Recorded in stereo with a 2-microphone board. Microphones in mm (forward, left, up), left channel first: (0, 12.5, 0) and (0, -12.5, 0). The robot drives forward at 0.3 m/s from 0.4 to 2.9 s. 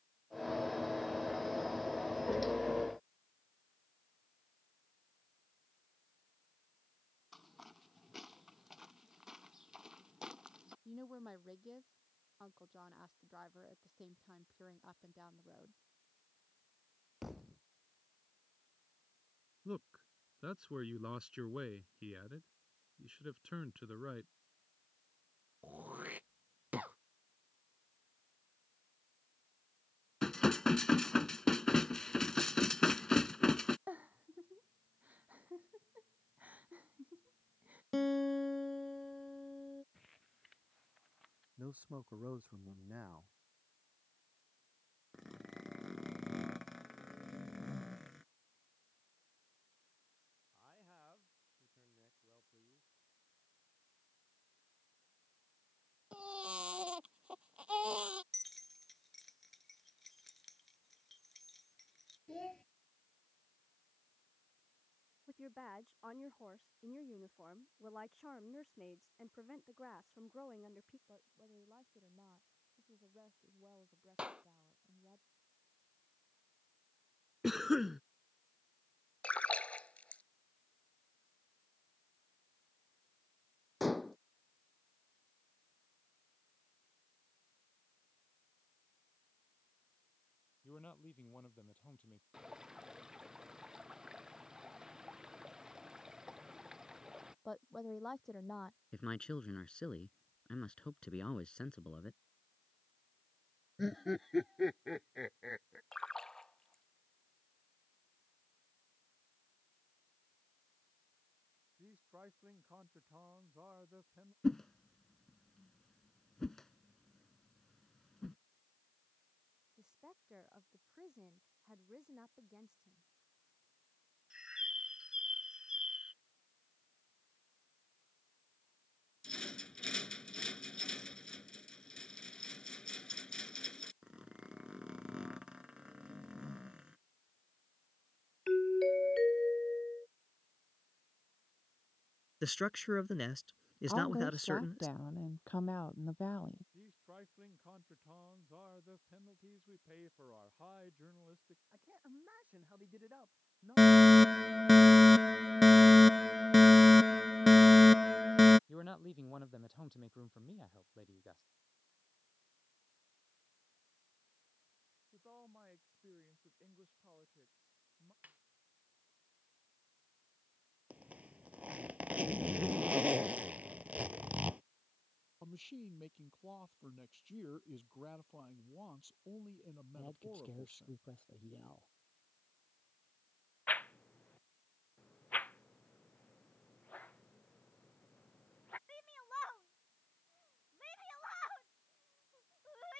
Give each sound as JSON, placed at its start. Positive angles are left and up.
{"t": 7.3, "sound": "footsteps", "side_deg": 5}
{"t": 10.8, "sound": "a woman speaking", "side_deg": -15}
{"t": 17.2, "sound": "a thud", "side_deg": -10}
{"t": 19.6, "sound": "a man speaking", "side_deg": -30}
{"t": 25.6, "sound": "throat clearing", "side_deg": -75}
{"t": 30.2, "sound": "dishes clattering", "side_deg": 20}
{"t": 33.9, "sound": "a giggle", "side_deg": -75}
{"t": 37.9, "sound": "a guitar", "side_deg": 5}
{"t": 39.9, "sound": "crumpling", "side_deg": 0}
{"t": 41.6, "sound": "a man speaking", "side_deg": -65}
{"t": 45.1, "sound": "a zipper", "side_deg": 0}
{"t": 50.5, "sound": "a man speaking", "side_deg": -20}
{"t": 56.1, "sound": "a baby crying", "side_deg": -45}
{"t": 58.3, "sound": "keys jangling", "side_deg": 10}
{"t": 62.3, "sound": "a child speaking", "side_deg": 25}
{"t": 65.3, "sound": "a woman speaking", "side_deg": 5}
{"t": 71.1, "sound": "a woman speaking", "side_deg": -70}
{"t": 74.2, "sound": "a clap", "side_deg": -40}
{"t": 77.4, "sound": "a cough", "side_deg": -10}
{"t": 79.2, "sound": "a splash", "side_deg": 55}
{"t": 83.8, "sound": "dishes clattering", "side_deg": 0}
{"t": 90.6, "sound": "a man speaking", "side_deg": 55}
{"t": 92.3, "sound": "dripping", "side_deg": -25}
{"t": 97.5, "sound": "a woman speaking", "side_deg": 15}
{"t": 98.9, "sound": "a man speaking", "side_deg": 35}
{"t": 103.8, "sound": "laughter", "side_deg": -5}
{"t": 105.9, "sound": "a splash", "side_deg": 20}
{"t": 111.8, "sound": "a man speaking", "side_deg": -80}
{"t": 114.4, "sound": "a whoosh", "side_deg": 20}
{"t": 119.8, "sound": "a woman speaking", "side_deg": -30}
{"t": 124.3, "sound": "a bird", "side_deg": -30}
{"t": 129.2, "sound": "a rattle", "side_deg": 30}
{"t": 134.0, "sound": "a zipper", "side_deg": -35}
{"t": 138.5, "sound": "a doorbell", "side_deg": 15}
{"t": 142.4, "sound": "a man speaking", "side_deg": 0}
{"t": 143.9, "sound": "a woman speaking", "side_deg": 75}
{"t": 146.7, "sound": "a man speaking", "side_deg": -30}
{"t": 151.7, "sound": "a man speaking", "side_deg": -70}
{"t": 153.8, "sound": "a fire alarm", "side_deg": 0}
{"t": 158.7, "sound": "a man speaking", "side_deg": 10}
{"t": 165.1, "sound": "a woman speaking", "side_deg": -30}
{"t": 168.2, "sound": "a snare drum", "side_deg": -85}
{"t": 170.9, "sound": "a zipper", "side_deg": -65}
{"t": 175.4, "sound": "a man speaking", "side_deg": 0}
{"t": 180.0, "sound": "a man speaking", "side_deg": 50}
{"t": 183.7, "sound": "a whoosh", "side_deg": 75}
{"t": 188.9, "sound": "a shout", "side_deg": 35}